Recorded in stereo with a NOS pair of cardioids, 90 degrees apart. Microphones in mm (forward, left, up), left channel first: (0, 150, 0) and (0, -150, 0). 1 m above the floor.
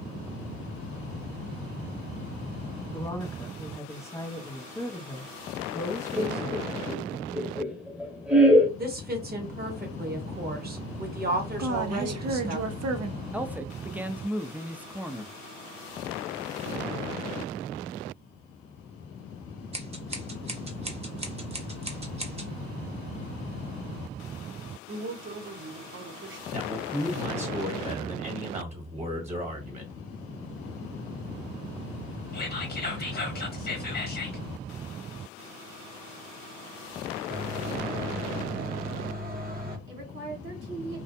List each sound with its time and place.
2.9 s a woman speaking: 10° left, 1.0 m
6.2 s laughter: 5° right, 0.9 m
8.8 s a woman speaking: 30° right, 1.2 m
11.6 s a woman speaking: 60° right, 0.8 m
13.3 s a man speaking: 5° right, 0.5 m
19.7 s scissors: 20° right, 0.8 m
24.9 s a woman speaking: 40° right, 0.9 m
26.5 s a man speaking: 20° right, 1.2 m
32.3 s whispering: 35° left, 0.9 m
37.3 s a microwave: 30° right, 0.9 m
39.9 s a woman speaking: 35° right, 1.2 m